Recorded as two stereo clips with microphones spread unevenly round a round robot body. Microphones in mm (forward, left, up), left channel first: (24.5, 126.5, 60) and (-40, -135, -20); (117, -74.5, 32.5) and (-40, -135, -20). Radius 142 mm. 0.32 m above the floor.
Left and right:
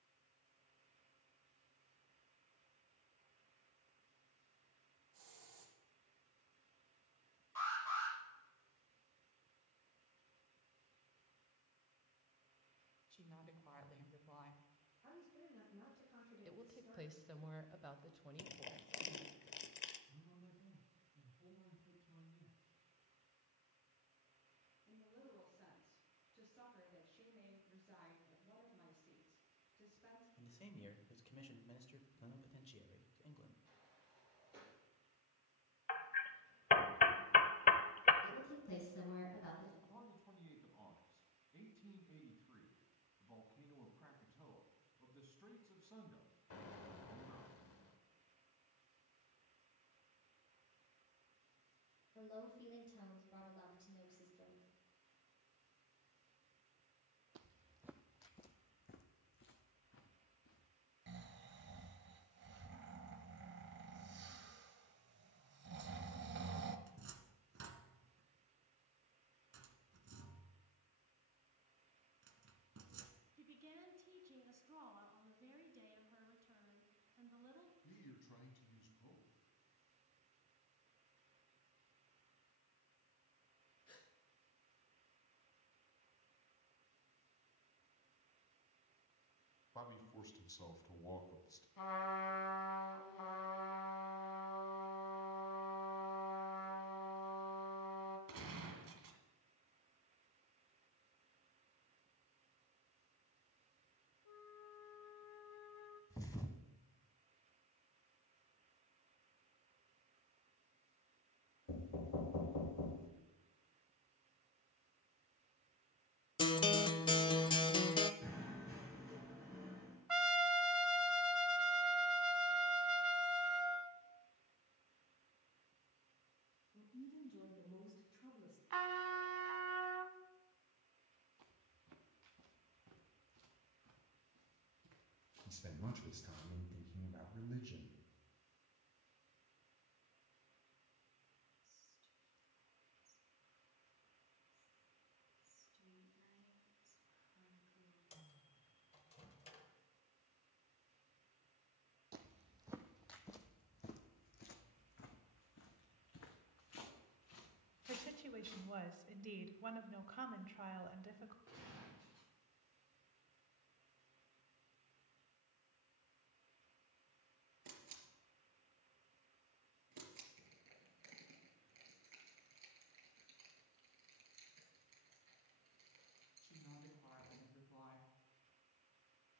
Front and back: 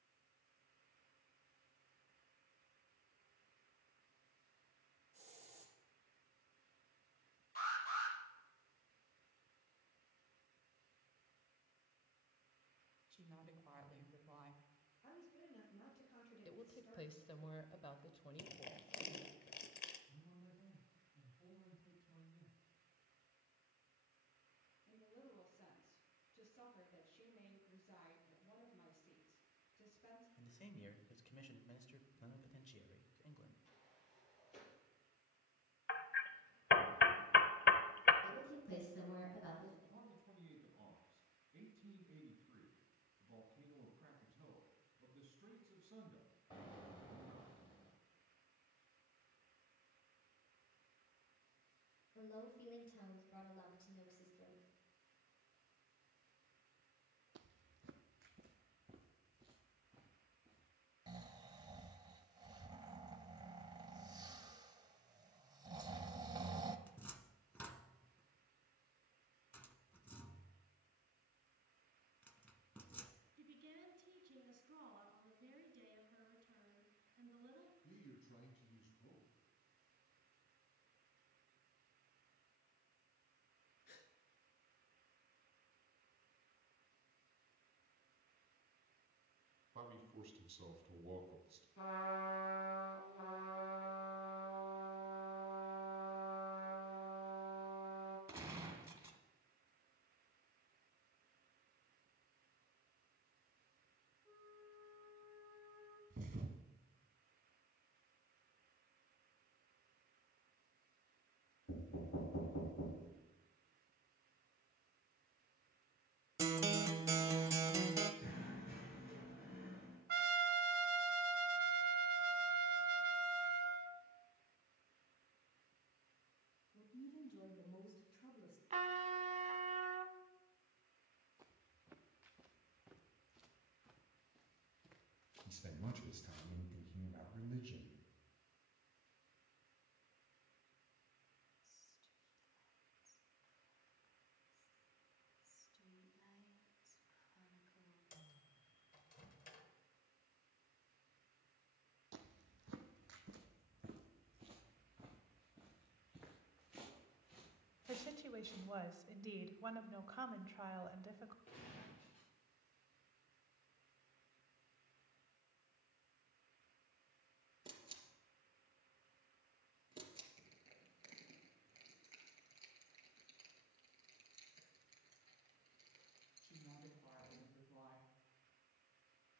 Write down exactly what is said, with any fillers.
She nodded quietly in reply. I was good enough not to contradict. It will take place somewhere about the twenty-fourth. I'm on my way, and Holman takes my neck. In the literal sense, to suffer that she may reside at one of my seats, dispense. In the same year, he was commissioned minister plenipotentiary to England. It will take place somewhere about the... Upon the twenty-eighth of August, eighteen eighty-three, the volcano of Krakatoa of the Straits of Sunda blew out. The low feeling tones brought a lump to Noakes's throat. He began teaching Estralla on the very day of her return, and the little... Maybe you're trying to use both. Bobby forced himself to walk up the stairs. Even during the most troublous... He spent much of his time in thinking about religion. Street Lights Chronicle. Her situation was, indeed, one of no common trial and difficulty. She nodded quietly in reply.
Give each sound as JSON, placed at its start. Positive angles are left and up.
{"t": 5.1, "sound": "a hiss", "azimuth_deg": -110, "distance_m": 3.5}
{"t": 7.5, "sound": "an alarm", "azimuth_deg": -5, "distance_m": 7.5}
{"t": 13.1, "sound": "a woman speaking", "azimuth_deg": -160, "distance_m": 1.4}
{"t": 15.0, "sound": "a woman speaking", "azimuth_deg": -25, "distance_m": 8.0}
{"t": 16.4, "sound": "a woman speaking", "azimuth_deg": -40, "distance_m": 1.1}
{"t": 18.4, "sound": "crushing", "azimuth_deg": 25, "distance_m": 0.8}
{"t": 20.1, "sound": "a man speaking", "azimuth_deg": -40, "distance_m": 7.0}
{"t": 24.9, "sound": "a woman speaking", "azimuth_deg": -15, "distance_m": 5.0}
{"t": 30.4, "sound": "a man speaking", "azimuth_deg": 0, "distance_m": 1.2}
{"t": 33.6, "sound": "a sliding door", "azimuth_deg": -20, "distance_m": 4.5}
{"t": 35.9, "sound": "hammering", "azimuth_deg": 5, "distance_m": 0.8}
{"t": 38.2, "sound": "a woman speaking", "azimuth_deg": 30, "distance_m": 4.5}
{"t": 39.8, "sound": "a man speaking", "azimuth_deg": 165, "distance_m": 2.0}
{"t": 46.5, "sound": "an explosion", "azimuth_deg": 100, "distance_m": 1.5}
{"t": 52.1, "sound": "a woman speaking", "azimuth_deg": 0, "distance_m": 7.0}
{"t": 57.4, "sound": "footsteps", "azimuth_deg": -155, "distance_m": 0.5}
{"t": 61.1, "sound": "snoring", "azimuth_deg": -115, "distance_m": 1.0}
{"t": 66.9, "sound": "a cupboard door", "azimuth_deg": -60, "distance_m": 1.2}
{"t": 73.4, "sound": "a woman speaking", "azimuth_deg": -175, "distance_m": 2.0}
{"t": 77.8, "sound": "a man speaking", "azimuth_deg": 60, "distance_m": 3.0}
{"t": 83.9, "sound": "a gasp", "azimuth_deg": 0, "distance_m": 1.6}
{"t": 89.8, "sound": "a man speaking", "azimuth_deg": 160, "distance_m": 1.6}
{"t": 91.8, "sound": "a trumpet", "azimuth_deg": 60, "distance_m": 2.0}
{"t": 98.3, "sound": "a gunshot", "azimuth_deg": -95, "distance_m": 2.0}
{"t": 104.2, "sound": "a flute", "azimuth_deg": 125, "distance_m": 0.8}
{"t": 106.1, "sound": "a thud", "azimuth_deg": 160, "distance_m": 1.0}
{"t": 111.7, "sound": "knocking", "azimuth_deg": 50, "distance_m": 1.1}
{"t": 116.4, "sound": "a guitar", "azimuth_deg": 160, "distance_m": 0.5}
{"t": 118.2, "sound": "knocking", "azimuth_deg": -5, "distance_m": 4.0}
{"t": 120.1, "sound": "a trumpet", "azimuth_deg": 170, "distance_m": 0.7}
{"t": 126.7, "sound": "a woman speaking", "azimuth_deg": 0, "distance_m": 8.0}
{"t": 128.7, "sound": "a trumpet", "azimuth_deg": -120, "distance_m": 1.0}
{"t": 131.4, "sound": "footsteps", "azimuth_deg": -85, "distance_m": 1.7}
{"t": 135.4, "sound": "a man speaking", "azimuth_deg": -155, "distance_m": 1.4}
{"t": 141.6, "sound": "whispering", "azimuth_deg": -55, "distance_m": 2.0}
{"t": 148.1, "sound": "a microwave", "azimuth_deg": 0, "distance_m": 1.2}
{"t": 152.1, "sound": "footsteps", "azimuth_deg": -165, "distance_m": 0.9}
{"t": 157.9, "sound": "a woman speaking", "azimuth_deg": -120, "distance_m": 1.1}
{"t": 161.5, "sound": "a gunshot", "azimuth_deg": -25, "distance_m": 5.5}
{"t": 167.7, "sound": "a camera shutter", "azimuth_deg": -100, "distance_m": 3.0}
{"t": 170.4, "sound": "crushing", "azimuth_deg": -105, "distance_m": 3.0}
{"t": 176.4, "sound": "a woman speaking", "azimuth_deg": 50, "distance_m": 4.0}